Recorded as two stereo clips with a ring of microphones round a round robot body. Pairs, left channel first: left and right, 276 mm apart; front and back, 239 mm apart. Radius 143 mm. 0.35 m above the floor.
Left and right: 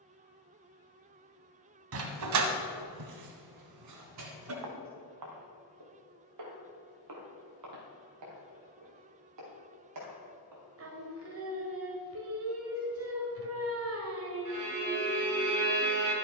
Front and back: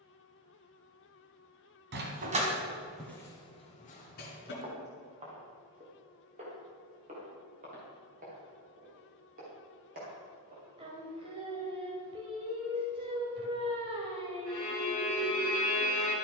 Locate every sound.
1.9 s a dog barking: 130° right, 1.4 m; by 4.5 s 55° right, 2.5 m
4.6 s footsteps: 110° right, 2.5 m; by 10.6 s 120° right, 5.5 m
10.8 s singing: 115° right, 1.6 m
14.4 s a violin: 85° right, 4 m